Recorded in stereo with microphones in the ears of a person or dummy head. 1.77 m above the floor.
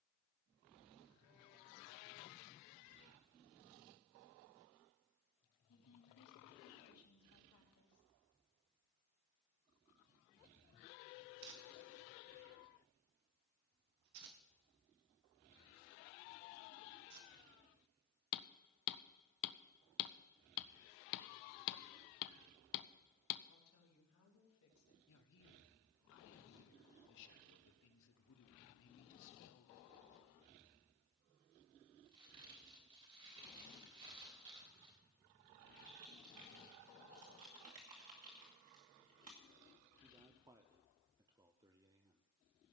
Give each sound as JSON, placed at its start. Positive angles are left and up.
{"t": 5.7, "sound": "a woman speaking", "side_deg": 80, "distance_m": 3.0}
{"t": 11.4, "sound": "crumpling", "side_deg": -60, "distance_m": 0.8}
{"t": 18.3, "sound": "hammering", "side_deg": 60, "distance_m": 0.6}
{"t": 23.5, "sound": "a woman speaking", "side_deg": 90, "distance_m": 3.5}
{"t": 25.1, "sound": "a man speaking", "side_deg": 75, "distance_m": 1.4}
{"t": 32.0, "sound": "a crack", "side_deg": -25, "distance_m": 4.0}
{"t": 35.8, "sound": "crushing", "side_deg": -35, "distance_m": 1.4}
{"t": 40.0, "sound": "a man speaking", "side_deg": -15, "distance_m": 0.5}